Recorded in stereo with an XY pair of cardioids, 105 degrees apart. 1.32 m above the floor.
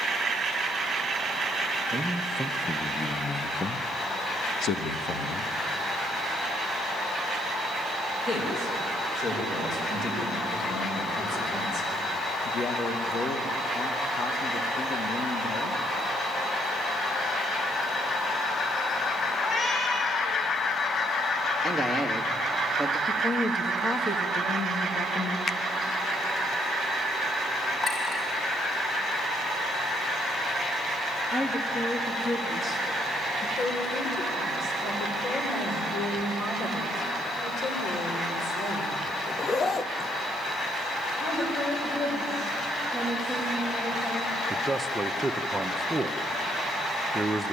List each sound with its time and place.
1.9 s a man speaking: 10° right, 1.2 m; by 5.5 s 80° left, 1.5 m
8.2 s a man speaking: 55° left, 6.5 m
12.4 s a man speaking: 65° left, 1.8 m
19.4 s a cat meowing: 45° left, 5.5 m
21.6 s a man speaking: 15° left, 1.9 m
23.1 s a woman speaking: 45° left, 2 m
25.5 s a finger snap: 35° left, 0.5 m
27.8 s a clink: 40° left, 6.5 m
31.3 s a woman speaking: 30° left, 3 m
33.6 s a woman speaking: 60° left, 5.5 m
39.3 s a zipper: 30° left, 0.8 m
41.2 s a woman speaking: 30° left, 8 m
44.5 s a man speaking: 10° right, 1.0 m